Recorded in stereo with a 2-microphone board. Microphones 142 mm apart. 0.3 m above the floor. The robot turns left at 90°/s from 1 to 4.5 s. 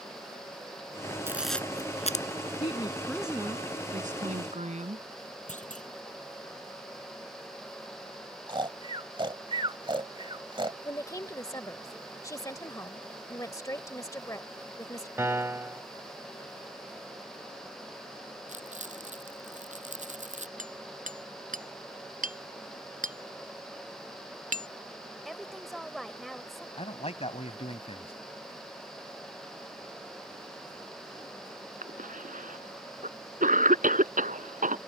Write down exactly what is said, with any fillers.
Keep me prisoner, exclaimed Green. When they came to the suburbs, she sent him home and went straight to Mister Brett with Mister Everything's all right now except... I don't like that way of doing things.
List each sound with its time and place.
1.3 s a camera shutter: 20° right (ahead or behind); by 2.2 s 65° left (ahead or behind)
2.6 s a woman speaking: 55° left; by 5.1 s 115° right
5.5 s a clunk: 60° left (ahead or behind)
8.5 s snoring: 35° right (ahead or behind)
10.8 s a woman speaking: 25° left (ahead or behind)
15.2 s a piano: 20° right (ahead or behind)
18.5 s crumpling: 60° right (ahead or behind)
20.6 s hammering: 75° right (ahead or behind)
25.2 s a woman speaking: centre (ahead or behind)
26.8 s a man speaking: 45° left (ahead or behind)
31.8 s a cough: 70° right (ahead or behind)